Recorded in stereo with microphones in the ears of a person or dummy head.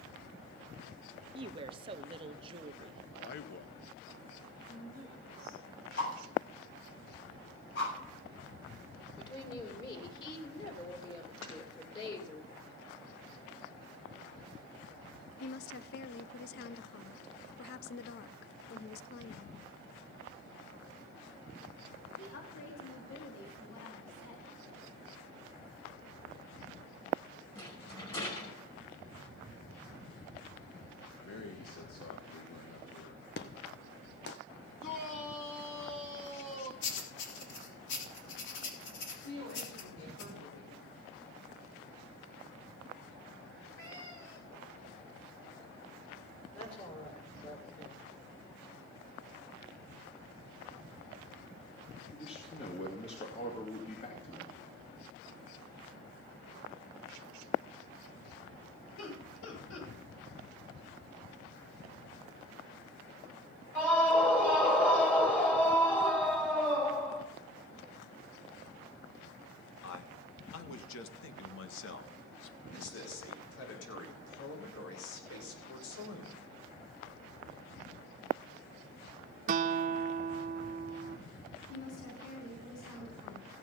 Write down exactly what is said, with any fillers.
You wear so little jewelry. I will. Between you and me, he never will be able to do it for days or He must have fairly put his hand to heart, perhaps in the dark, when he was climbing. He upgrades mobility from what I have said. Mary said softly. Goal! That's all right. That's good. You should know whether Mister Oliver will be back tonight. Just thinking to myself, is this a predatory parliament or a spaceport saloon?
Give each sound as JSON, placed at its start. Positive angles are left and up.
{"t": 1.3, "sound": "a woman speaking", "side_deg": -30, "distance_m": 0.6}
{"t": 3.1, "sound": "a man speaking", "side_deg": 55, "distance_m": 0.7}
{"t": 4.7, "sound": "a woman speaking", "side_deg": 75, "distance_m": 5.0}
{"t": 6.0, "sound": "a whoosh", "side_deg": 65, "distance_m": 6.5}
{"t": 9.2, "sound": "a woman speaking", "side_deg": 25, "distance_m": 3.0}
{"t": 11.4, "sound": "snoring", "side_deg": 75, "distance_m": 4.5}
{"t": 15.4, "sound": "a woman speaking", "side_deg": 55, "distance_m": 0.6}
{"t": 22.2, "sound": "a woman speaking", "side_deg": 75, "distance_m": 3.0}
{"t": 27.6, "sound": "a rattle", "side_deg": 30, "distance_m": 4.5}
{"t": 31.2, "sound": "a man speaking", "side_deg": 75, "distance_m": 1.6}
{"t": 33.4, "sound": "an explosion", "side_deg": 60, "distance_m": 1.0}
{"t": 34.8, "sound": "a shout", "side_deg": 45, "distance_m": 3.5}
{"t": 36.8, "sound": "writing", "side_deg": 70, "distance_m": 3.0}
{"t": 39.2, "sound": "a woman speaking", "side_deg": 85, "distance_m": 3.0}
{"t": 43.7, "sound": "a cat meowing", "side_deg": 20, "distance_m": 2.5}
{"t": 46.5, "sound": "a man speaking", "side_deg": 45, "distance_m": 5.0}
{"t": 52.1, "sound": "a man speaking", "side_deg": 35, "distance_m": 2.5}
{"t": 59.0, "sound": "laughter", "side_deg": 80, "distance_m": 6.5}
{"t": 63.8, "sound": "a scream", "side_deg": 5, "distance_m": 2.0}
{"t": 69.8, "sound": "a man speaking", "side_deg": 75, "distance_m": 1.5}
{"t": 72.7, "sound": "a man speaking", "side_deg": 80, "distance_m": 3.5}
{"t": 79.5, "sound": "a guitar", "side_deg": -50, "distance_m": 0.7}
{"t": 81.7, "sound": "a woman speaking", "side_deg": 75, "distance_m": 8.0}